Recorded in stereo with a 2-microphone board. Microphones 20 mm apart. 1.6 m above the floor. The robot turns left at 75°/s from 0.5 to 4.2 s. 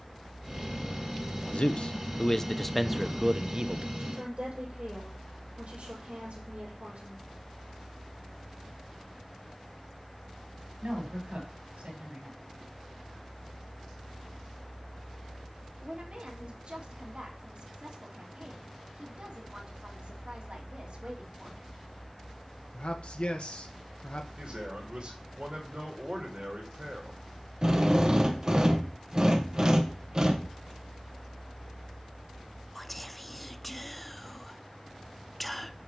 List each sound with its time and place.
1.5 s a man speaking: 90° left, 0.7 m; by 3.9 s 85° right, 0.7 m
4.0 s a woman speaking: 70° right (ahead or behind), 6.5 m; by 7.2 s 85° right, 6.5 m
10.8 s a woman speaking: 80° right, 6 m
15.8 s a woman speaking: 60° right (ahead or behind), 3.5 m
22.7 s a man speaking: 75° left (ahead or behind), 1.6 m
24.4 s a man speaking: 60° right (ahead or behind), 4.5 m
27.6 s a drill: 40° right (ahead or behind), 1.4 m
32.8 s whispering: 10° left (ahead or behind), 0.6 m